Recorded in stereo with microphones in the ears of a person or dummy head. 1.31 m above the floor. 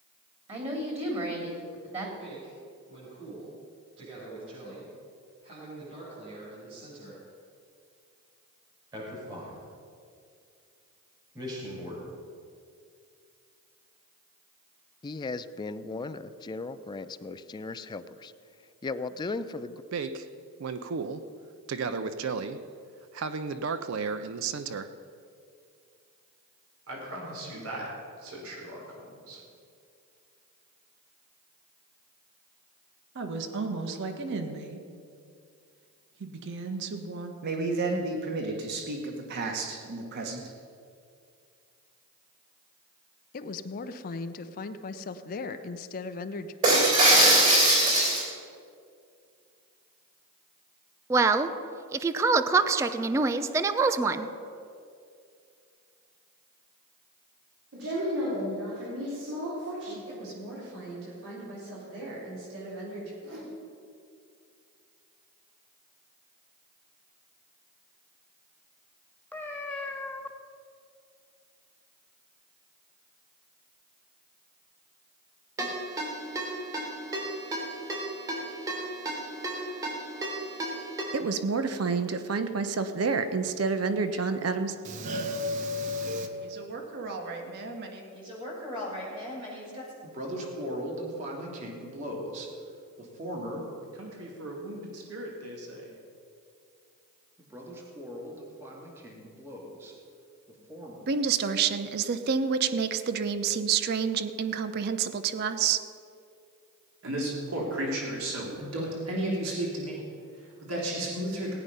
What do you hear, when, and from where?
0.5 s a woman speaking: 40° right (ahead or behind), 2.5 m
2.2 s a man speaking: 30° right (ahead or behind), 6 m
8.9 s a man speaking: 20° right (ahead or behind), 5.5 m
15.0 s a man speaking: 30° left (ahead or behind), 0.5 m
19.9 s a man speaking: 80° right, 0.8 m
26.9 s a man speaking: 70° right (ahead or behind), 4.5 m
33.1 s a woman speaking: 60° right (ahead or behind), 1.6 m
37.4 s a man speaking: 65° right (ahead or behind), 1.6 m
43.3 s a woman speaking: 55° left (ahead or behind), 0.8 m
46.6 s breaking glass: 50° right (ahead or behind), 3.5 m
51.1 s a woman speaking: 15° right (ahead or behind), 0.7 m
57.7 s a woman speaking: 85° right, 3.5 m
60.1 s a woman speaking: 70° right (ahead or behind), 6.5 m
63.2 s a whoosh: 80° right, 3 m
69.3 s a cat meowing: 5° left (ahead or behind), 1.3 m
75.6 s a ringtone: 15° right (ahead or behind), 3.5 m
81.1 s a woman speaking: 80° right, 1.0 m
84.8 s a doorbell: 40° right (ahead or behind), 1.3 m
86.4 s a woman speaking: 55° right (ahead or behind), 2 m
88.1 s a woman speaking: 25° right (ahead or behind), 6 m
90.0 s a man speaking: 35° right (ahead or behind), 3 m
93.8 s a man speaking: 80° right, 2.5 m
97.4 s a man speaking: 10° right (ahead or behind), 3 m
101.1 s a woman speaking: 50° right (ahead or behind), 0.9 m
107.0 s a man speaking: 75° right (ahead or behind), 3.5 m
108.6 s a man speaking: 90° right, 3 m